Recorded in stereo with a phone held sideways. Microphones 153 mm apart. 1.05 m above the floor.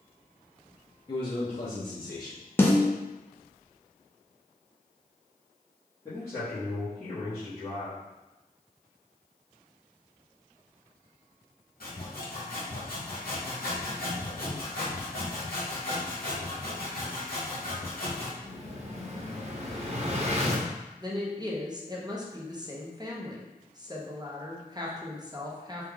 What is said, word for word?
It was a pleasant sensation. The next afternoon, he arranged to drive. Then it is, it must be the same family, said the latter, half to himself, half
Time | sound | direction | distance
1.1 | a man speaking | 30° left (ahead or behind) | 0.6 m
2.6 | a snare drum | 15° left (ahead or behind) | 0.6 m
6.0 | a man speaking | 15° left (ahead or behind) | 1.3 m
11.8 | sawing | 75° left (ahead or behind) | 1.6 m
18.4 | an explosion | 45° right (ahead or behind) | 0.6 m
21.0 | a woman speaking | 25° right (ahead or behind) | 0.7 m